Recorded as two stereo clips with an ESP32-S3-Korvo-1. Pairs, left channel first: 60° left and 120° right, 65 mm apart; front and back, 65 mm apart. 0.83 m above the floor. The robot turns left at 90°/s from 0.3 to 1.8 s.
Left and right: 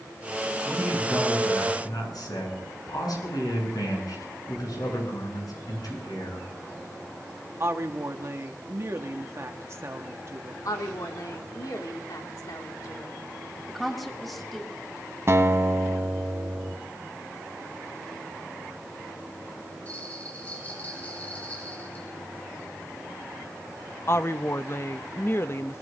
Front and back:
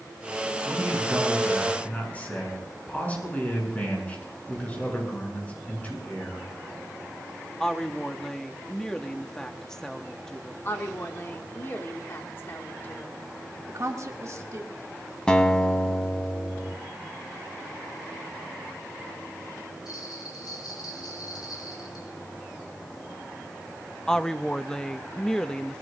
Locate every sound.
0.7 s a man speaking: 170° left, 8 m; by 6.5 s 65° left, 8 m
7.6 s a woman speaking: 80° right, 1.3 m
10.7 s a woman speaking: 50° left, 2 m
13.7 s a woman speaking: 150° left, 2.5 m
15.3 s a guitar: 75° right, 1.7 m
19.9 s a bell: 5° right, 5.5 m
24.1 s a woman speaking: 75° left, 0.5 m